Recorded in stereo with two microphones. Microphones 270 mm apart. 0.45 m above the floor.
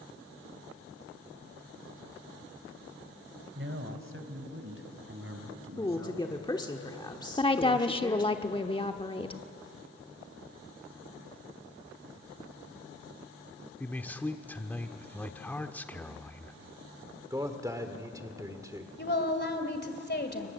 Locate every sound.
3.5 s a man speaking: 45° right (ahead or behind), 2 m; by 6.2 s 50° right (ahead or behind), 4 m
5.8 s a woman speaking: 15° left (ahead or behind), 1.3 m
7.4 s a woman speaking: 20° left (ahead or behind), 0.8 m
13.8 s a man speaking: 5° left (ahead or behind), 0.9 m
17.3 s a man speaking: 10° right (ahead or behind), 1.5 m
19.0 s a woman speaking: 40° left (ahead or behind), 2 m